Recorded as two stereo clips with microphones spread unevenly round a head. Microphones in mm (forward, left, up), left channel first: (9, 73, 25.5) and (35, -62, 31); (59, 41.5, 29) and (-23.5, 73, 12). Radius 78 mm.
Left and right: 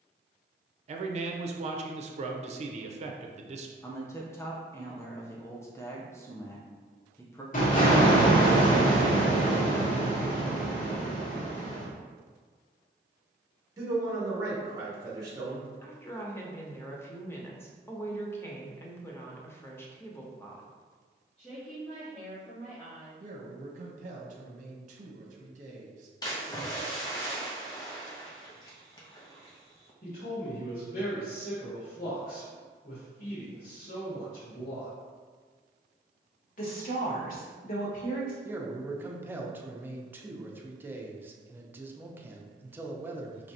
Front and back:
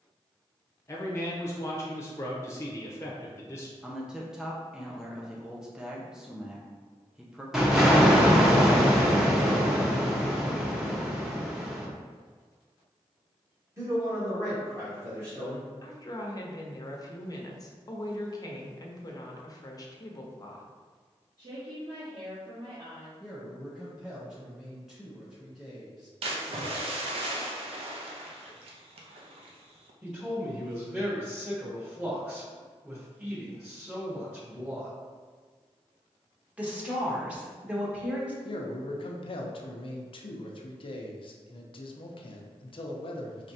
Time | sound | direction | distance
0.9 | a man speaking | 85° right | 0.7 m
3.8 | a man speaking | 125° left | 0.6 m
7.5 | an explosion | 75° left | 1.2 m
13.8 | a man speaking | 145° right | 1.2 m
15.8 | a woman speaking | 30° left | 0.9 m
21.4 | a woman speaking | straight behind | 1.9 m
23.2 | a man speaking | 115° right | 1.0 m
26.2 | a splash | 165° left | 0.6 m
30.0 | a man speaking | 80° left | 1.6 m
36.6 | a woman speaking | 90° left | 1.7 m
38.5 | a man speaking | 5° right | 0.7 m